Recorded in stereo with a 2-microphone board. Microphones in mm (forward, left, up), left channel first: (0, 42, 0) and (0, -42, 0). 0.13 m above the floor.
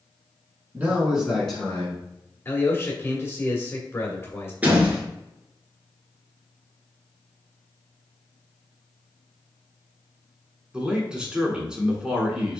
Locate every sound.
0.7 s a man speaking: 20° right (ahead or behind), 1.7 m; by 2.0 s 25° left (ahead or behind), 1.8 m
2.5 s a man speaking: 30° left (ahead or behind), 1.3 m
4.6 s a door slam: 20° right (ahead or behind), 1.3 m
10.7 s a man speaking: 10° right (ahead or behind), 1.0 m